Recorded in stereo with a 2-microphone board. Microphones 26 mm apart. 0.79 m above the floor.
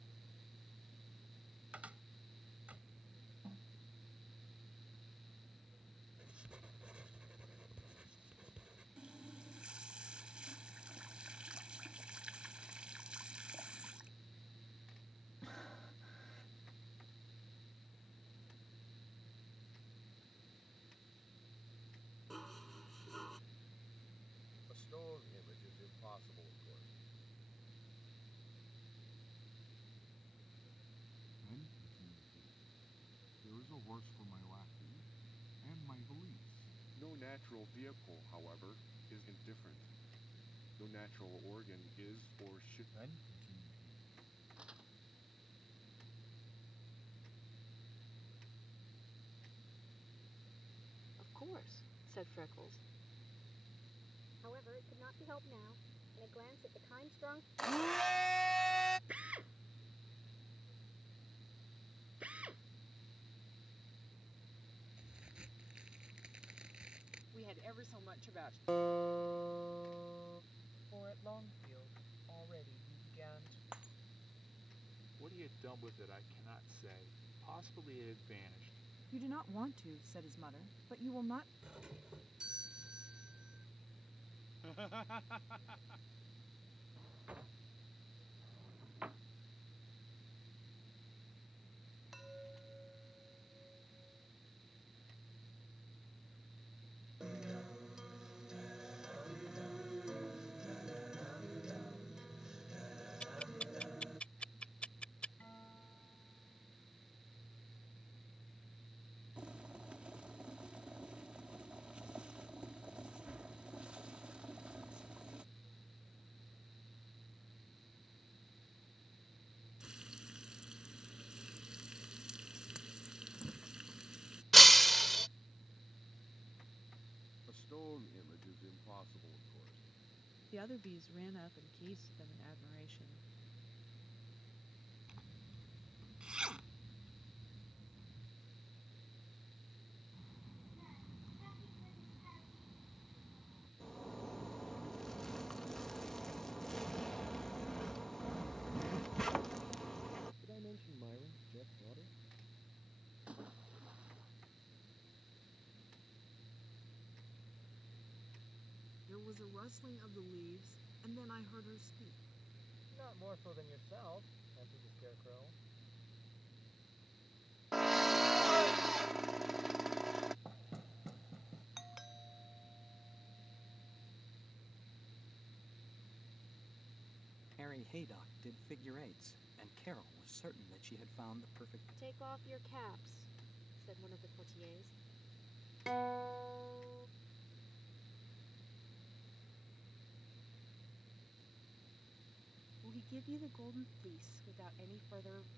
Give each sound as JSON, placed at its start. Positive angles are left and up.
{"t": 1.7, "sound": "a cupboard door", "side_deg": -85}
{"t": 3.4, "sound": "a snare drum", "side_deg": -80}
{"t": 6.2, "sound": "writing", "side_deg": -55}
{"t": 9.0, "sound": "a running tap", "side_deg": -45}
{"t": 15.4, "sound": "breathing", "side_deg": 15}
{"t": 22.3, "sound": "dishes clattering", "side_deg": 5}
{"t": 24.7, "sound": "a man speaking", "side_deg": 50}
{"t": 31.4, "sound": "a man speaking", "side_deg": 60}
{"t": 37.0, "sound": "a man speaking", "side_deg": 70}
{"t": 42.9, "sound": "a man speaking", "side_deg": -55}
{"t": 44.6, "sound": "crumpling", "side_deg": -50}
{"t": 51.2, "sound": "a woman speaking", "side_deg": 45}
{"t": 54.4, "sound": "a woman speaking", "side_deg": -65}
{"t": 57.6, "sound": "a blender", "side_deg": 15}
{"t": 59.1, "sound": "a drill", "side_deg": -65}
{"t": 65.0, "sound": "a crack", "side_deg": -45}
{"t": 67.3, "sound": "a woman speaking", "side_deg": -45}
{"t": 68.7, "sound": "a guitar", "side_deg": 30}
{"t": 70.9, "sound": "a woman speaking", "side_deg": 80}
{"t": 73.7, "sound": "breaking glass", "side_deg": -45}
{"t": 75.2, "sound": "a man speaking", "side_deg": -70}
{"t": 79.1, "sound": "a woman speaking", "side_deg": -45}
{"t": 81.6, "sound": "a doorbell", "side_deg": -45}
{"t": 84.6, "sound": "laughter", "side_deg": 25}
{"t": 87.0, "sound": "a drawer", "side_deg": -70}
{"t": 92.1, "sound": "a chime", "side_deg": -5}
{"t": 97.2, "sound": "a guitar", "side_deg": -30}
{"t": 103.2, "sound": "ticking", "side_deg": 60}
{"t": 105.4, "sound": "a guitar", "side_deg": 85}
{"t": 109.4, "sound": "boiling", "side_deg": -55}
{"t": 119.8, "sound": "frying", "side_deg": -30}
{"t": 124.5, "sound": "breaking glass", "side_deg": 5}
{"t": 127.5, "sound": "a man speaking", "side_deg": 50}
{"t": 130.5, "sound": "a woman speaking", "side_deg": 20}
{"t": 135.1, "sound": "a zipper", "side_deg": -40}
{"t": 140.1, "sound": "a child speaking", "side_deg": -15}
{"t": 143.8, "sound": "a zipper", "side_deg": 20}
{"t": 150.4, "sound": "a man speaking", "side_deg": -45}
{"t": 153.3, "sound": "a splash", "side_deg": -60}
{"t": 159.1, "sound": "a woman speaking", "side_deg": -35}
{"t": 162.9, "sound": "a man speaking", "side_deg": -75}
{"t": 167.7, "sound": "a drill", "side_deg": -10}
{"t": 170.4, "sound": "knocking", "side_deg": 5}
{"t": 171.8, "sound": "a doorbell", "side_deg": -10}
{"t": 177.6, "sound": "a man speaking", "side_deg": 25}
{"t": 182.0, "sound": "a woman speaking", "side_deg": -15}
{"t": 185.9, "sound": "a guitar", "side_deg": -20}
{"t": 192.8, "sound": "a woman speaking", "side_deg": -45}